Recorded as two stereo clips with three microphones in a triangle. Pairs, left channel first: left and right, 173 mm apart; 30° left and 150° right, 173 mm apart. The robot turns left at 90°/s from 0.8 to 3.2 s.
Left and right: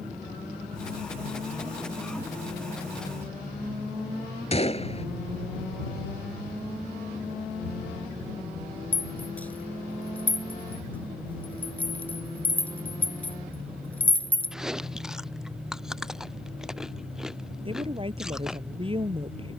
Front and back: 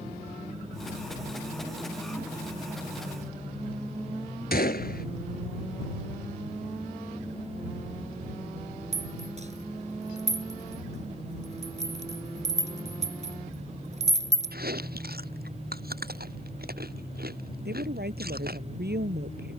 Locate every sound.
4.5 s a gunshot: 40° left
8.9 s a rattle: 170° left
14.5 s chewing: 175° right
17.6 s a woman speaking: 145° right